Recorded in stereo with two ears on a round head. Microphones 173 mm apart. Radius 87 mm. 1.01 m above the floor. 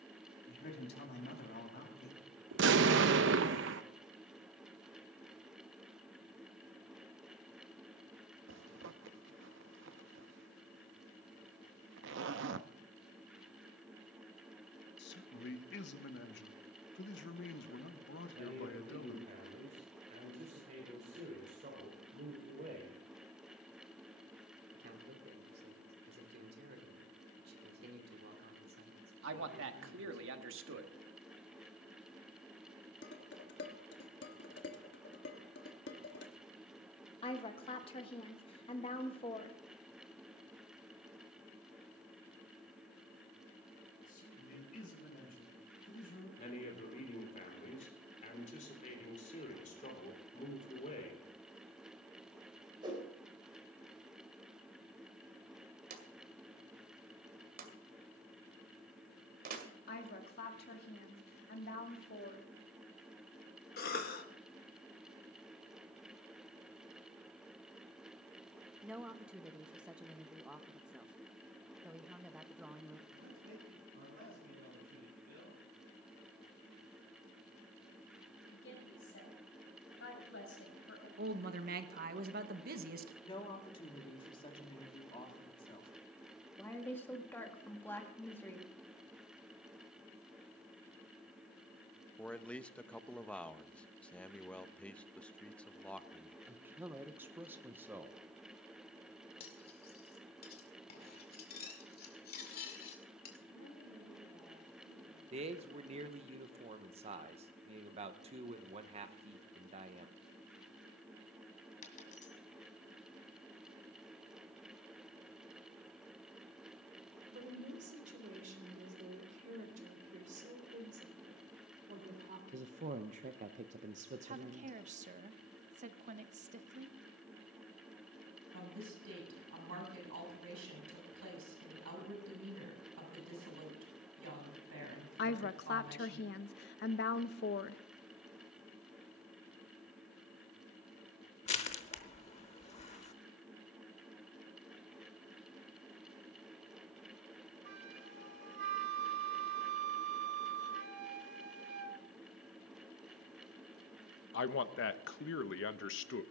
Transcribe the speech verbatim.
I heard him tell my mother all about you. Certainly is a menagerie, for these remains were not brought here by a devil. Anticipating serious trouble, moved away. Count Liquid was left as if to interrogate her, but she continued to walk on in silence. I want that clearly understood. Ivra clapped her hands and bounded forward. Certainly is a menagerie, for these remains. Many of the leading families, anticipating serious trouble, moved away. Ivra clapped her hands and bounded forward. No opportunity for such an interview offered itself, though he hung about the drawing room. Let's make it our last meeting opportunity, Bill. Beginning is said. High blessing for Old Mother Magpie was about the busiest. No opportunity for such an interview offered itself. Why are they so dark from black misery? For at least a couple of hours, Samuel paced the streets of Lockham. I cannot express myself. The eggs were nearly uniform in size, being about two and one half feet in diameter. But in no situation does their character appear so whimsical or grotesque. 'Tis a foreign trick I picked up in Switzerland. Have a care, sir, said Quinnox stiffly. From this date, a marked alteration took place in the outward demeanor of the dissolute young Baron. Ivra clapped her hands and bounded forward. I want that clearly understood.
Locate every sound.
0.5 s a man speaking: 55° left (ahead or behind), 3 m
2.5 s an explosion: 65° right (ahead or behind), 0.8 m
8.5 s a zipper: 70° right (ahead or behind), 0.6 m
15.0 s a man speaking: 60° left (ahead or behind), 1.1 m
18.4 s a man speaking: 40° right (ahead or behind), 3 m
24.7 s a man speaking: 50° right (ahead or behind), 2.5 m
29.2 s a man speaking: 75° right (ahead or behind), 1.4 m
33.0 s dishes clattering: 60° left (ahead or behind), 1.2 m
37.2 s a woman speaking: 30° left (ahead or behind), 1.4 m
44.1 s a man speaking: 45° left (ahead or behind), 5.5 m
46.4 s a man speaking: 40° left (ahead or behind), 3.5 m
52.8 s a whoosh: 25° right (ahead or behind), 4.5 m
55.9 s a drawer: 50° right (ahead or behind), 2 m
59.9 s a woman speaking: 50° left (ahead or behind), 2.5 m
63.8 s a cough: 50° left (ahead or behind), 1.6 m
68.8 s a woman speaking: 5° right (ahead or behind), 0.8 m
73.1 s a man speaking: 45° right (ahead or behind), 10 m
78.5 s a woman speaking: 65° left (ahead or behind), 6 m
81.2 s a woman speaking: 50° right (ahead or behind), 1.2 m
83.2 s a woman speaking: 30° left (ahead or behind), 2.5 m
86.6 s a woman speaking: 10° left (ahead or behind), 1.8 m
92.2 s a man speaking: 5° left (ahead or behind), 0.7 m
96.5 s a man speaking: 10° right (ahead or behind), 0.8 m
99.4 s cutlery clinking: 55° left (ahead or behind), 2 m
103.5 s a woman speaking: 15° left (ahead or behind), 7 m
105.3 s a man speaking: 35° right (ahead or behind), 0.9 m
111.8 s a dropped coin: 45° left (ahead or behind), 2.5 m
117.3 s a woman speaking: 45° right (ahead or behind), 3.5 m
122.5 s a woman speaking: 40° right (ahead or behind), 0.6 m
124.3 s a woman speaking: 40° right (ahead or behind), 0.8 m
128.5 s a woman speaking: 80° right, 6.5 m
135.2 s a woman speaking: 60° left (ahead or behind), 0.6 m
141.5 s crushing: 35° left (ahead or behind), 1.0 m
147.7 s a flute: 60° right (ahead or behind), 1.5 m
154.3 s a man speaking: 70° left (ahead or behind), 0.7 m